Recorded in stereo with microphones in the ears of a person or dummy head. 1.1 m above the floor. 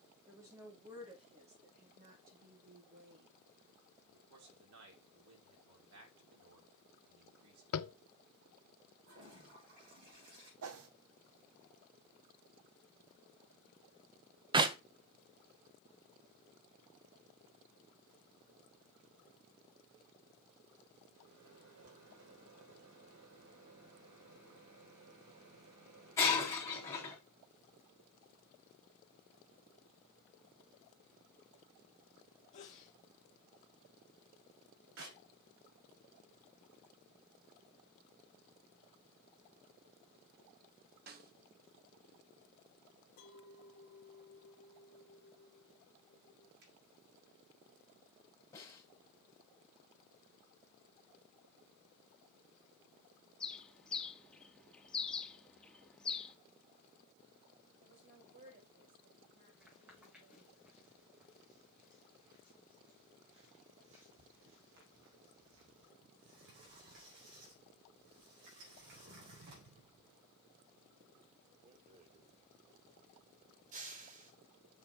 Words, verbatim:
There was no word of his that had not to be reweighed. In the course of the night, the wind had gone back to the north and increased.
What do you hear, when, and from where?
0.3 s a woman speaking: 10° right (ahead or behind), 3 m; by 3.3 s 60° right (ahead or behind), 3 m
4.1 s a man speaking: 70° right (ahead or behind), 3 m
7.7 s tapping: 70° left (ahead or behind), 0.6 m
9.1 s a toilet flushing: 50° right (ahead or behind), 6 m
10.6 s a whoosh: 75° right (ahead or behind), 1.2 m
14.5 s a clap: 20° right (ahead or behind), 0.5 m
21.1 s a microwave: 80° right, 4 m
26.2 s breaking glass: 15° left (ahead or behind), 4 m
32.5 s a sneeze: 35° left (ahead or behind), 2 m
35.0 s a clap: 60° right (ahead or behind), 2.5 m
41.1 s a snare drum: 50° right (ahead or behind), 1.0 m
43.2 s a clink: 60° left (ahead or behind), 2.0 m
46.6 s a finger snap: 60° right (ahead or behind), 2.5 m
48.5 s a snare drum: 20° left (ahead or behind), 5 m
53.4 s a bird: 5° left (ahead or behind), 0.8 m
57.8 s a woman speaking: 50° right (ahead or behind), 5.5 m
59.5 s footsteps: centre (ahead or behind), 4.5 m; by 65.9 s 60° right (ahead or behind), 2.5 m
66.0 s a sliding door: 55° right (ahead or behind), 4.5 m
71.6 s a rattle: 45° right (ahead or behind), 1.4 m